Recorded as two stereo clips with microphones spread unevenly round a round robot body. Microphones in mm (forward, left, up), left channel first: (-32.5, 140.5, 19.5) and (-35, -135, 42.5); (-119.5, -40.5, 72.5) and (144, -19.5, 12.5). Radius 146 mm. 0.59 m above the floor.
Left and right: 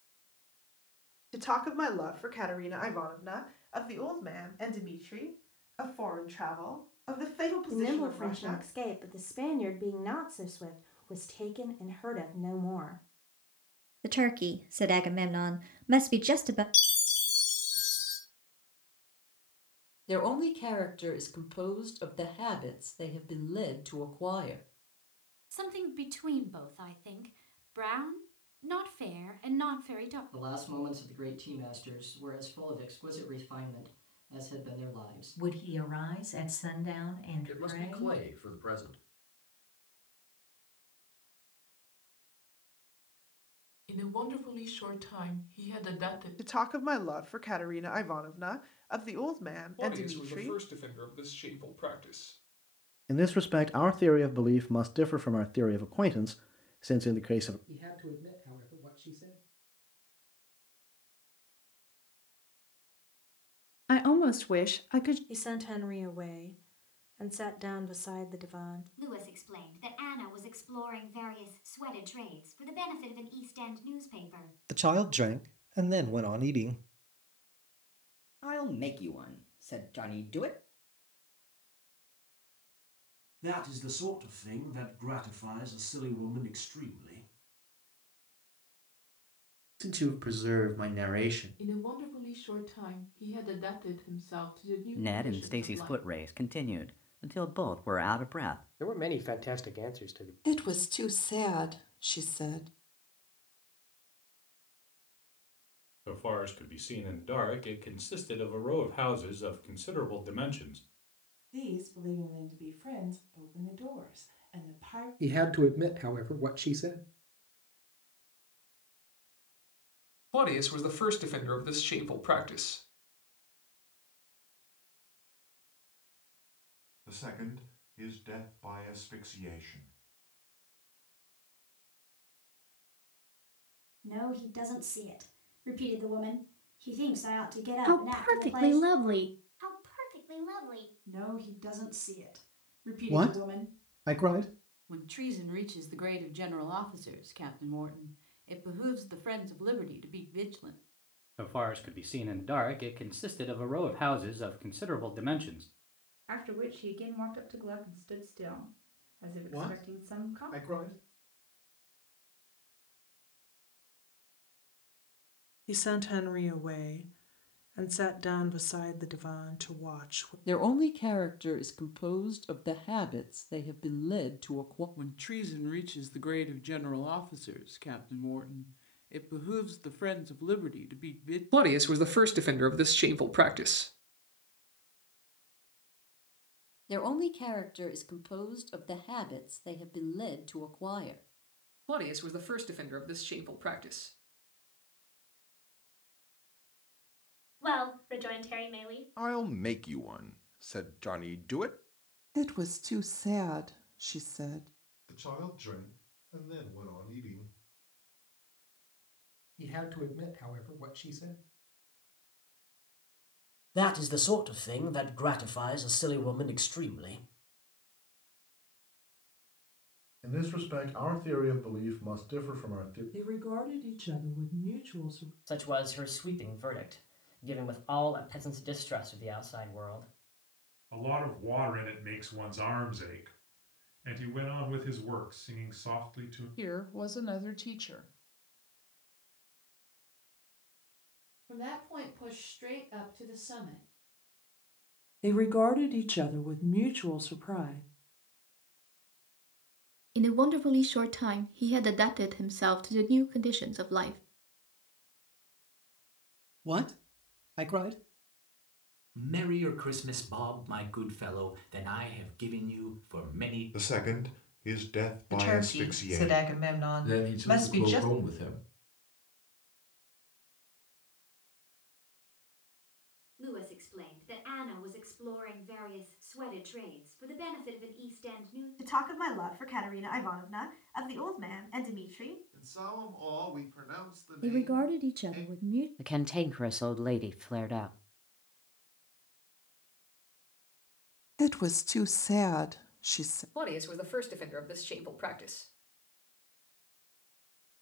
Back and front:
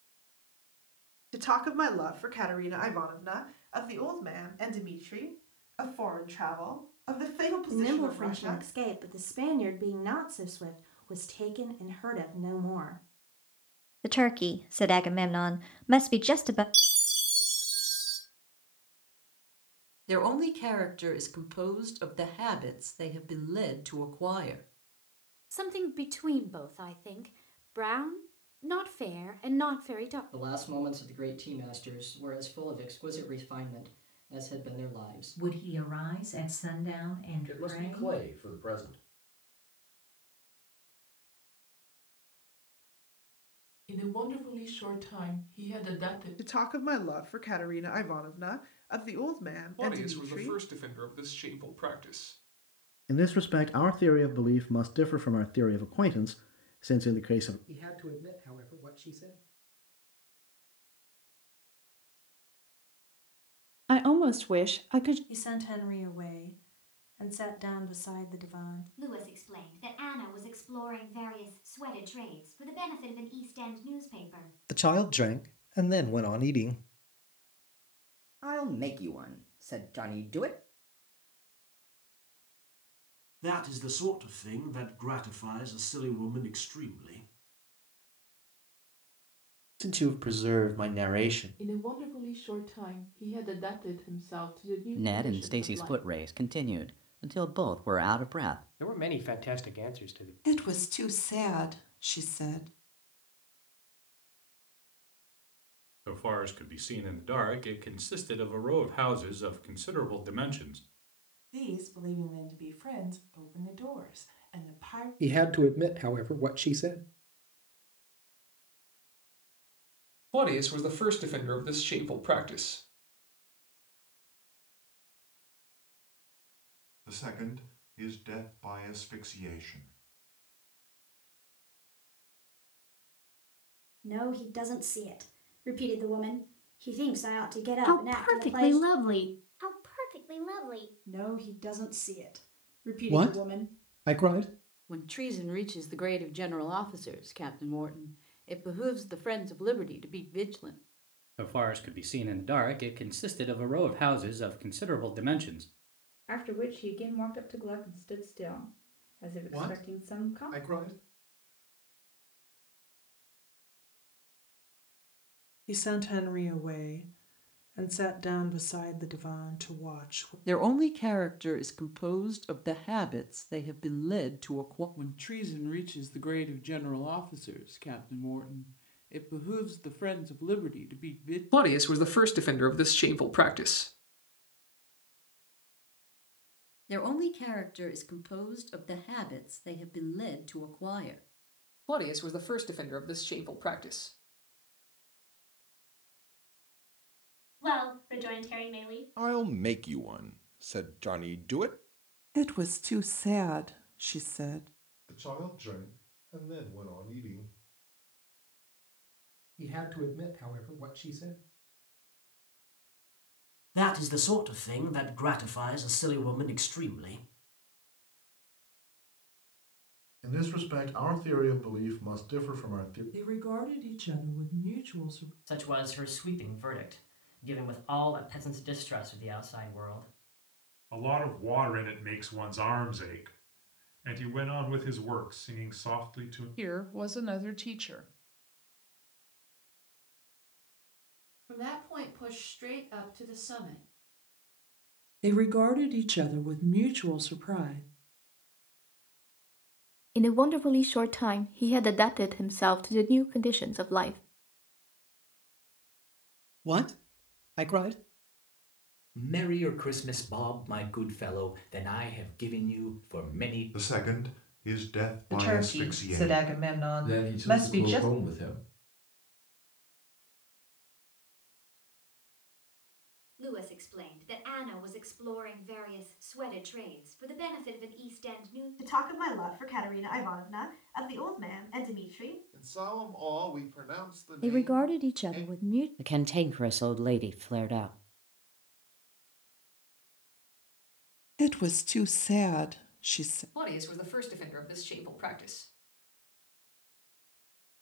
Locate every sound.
1.3 s a woman speaking: straight ahead, 1.5 m
7.7 s a woman speaking: 5° left, 1.3 m
14.0 s a woman speaking: 65° right, 0.7 m
16.7 s a chime: 65° left, 3.5 m
20.1 s a woman speaking: 20° left, 2 m
25.5 s a woman speaking: 70° right, 1.5 m
30.3 s a man speaking: 45° right, 6.5 m
35.4 s a woman speaking: 130° left, 4 m
37.5 s a man speaking: 120° left, 6.5 m
43.9 s a woman speaking: 120° left, 6.5 m
46.4 s a woman speaking: 165° left, 0.9 m
49.8 s a man speaking: 20° left, 3 m
53.1 s a man speaking: 170° left, 0.6 m
57.7 s a man speaking: 30° right, 6 m
63.9 s a woman speaking: 50° left, 0.9 m
65.3 s a woman speaking: straight behind, 1.8 m
69.0 s a woman speaking: 115° left, 6 m
74.7 s a man speaking: 125° right, 0.6 m
78.4 s a man speaking: 50° left, 1.2 m
83.4 s a man speaking: 35° right, 4 m
89.8 s a man speaking: 45° right, 1.3 m
91.6 s a woman speaking: 95° left, 1.8 m
95.0 s a man speaking: 20° left, 0.7 m
98.8 s a man speaking: 165° left, 1.3 m
100.5 s a woman speaking: 160° left, 1.6 m
106.1 s a man speaking: 25° left, 2.5 m
111.5 s a woman speaking: 25° right, 4.5 m
115.2 s a man speaking: 35° right, 1.0 m
120.3 s a man speaking: 70° left, 2.5 m
127.1 s a man speaking: 5° right, 5 m
134.0 s a woman speaking: 50° right, 5.5 m
137.8 s a woman speaking: 135° right, 0.8 m
139.6 s a woman speaking: 75° right, 2.5 m
141.1 s a woman speaking: 55° right, 5 m
143.1 s a man speaking: 15° right, 0.7 m
144.9 s a woman speaking: 80° right, 1.7 m
151.4 s a man speaking: 5° right, 1.1 m
156.3 s a woman speaking: 110° right, 2.5 m
159.5 s a man speaking: 5° right, 7 m
165.7 s a woman speaking: 120° left, 1.2 m
170.5 s a woman speaking: 65° left, 0.6 m
175.0 s a woman speaking: 120° left, 1.2 m
181.5 s a man speaking: 135° right, 0.9 m
186.9 s a woman speaking: 145° left, 1.2 m
191.9 s a man speaking: 90° right, 1.5 m
197.6 s a woman speaking: 170° left, 5.5 m
199.2 s a man speaking: 10° left, 0.7 m
202.3 s a woman speaking: 20° right, 0.6 m
205.1 s a man speaking: 100° left, 3 m
209.6 s a man speaking: 85° left, 4.5 m
213.8 s a man speaking: 165° left, 2 m
220.2 s a man speaking: 5° right, 3 m
223.1 s a woman speaking: straight ahead, 7 m
225.5 s a man speaking: 165° left, 3.5 m
230.9 s a man speaking: 35° right, 4.5 m
236.6 s a woman speaking: 55° left, 1.2 m
241.5 s a woman speaking: 25° right, 3 m
245.2 s a woman speaking: 10° left, 1.4 m
250.2 s a woman speaking: 80° right, 0.9 m
256.6 s a man speaking: 25° right, 0.9 m
259.1 s a man speaking: 115° right, 2.5 m
263.7 s a man speaking: 145° left, 1.7 m
265.3 s a woman speaking: 85° left, 3.5 m
267.0 s a man speaking: 125° left, 4.5 m
273.4 s a woman speaking: 5° right, 7 m
278.8 s a woman speaking: 175° left, 6 m
282.5 s a man speaking: 55° right, 2.5 m
284.4 s a woman speaking: 60° right, 0.7 m
286.0 s a woman speaking: straight ahead, 0.8 m
291.4 s a woman speaking: 130° left, 0.6 m
293.6 s a man speaking: 170° left, 2.5 m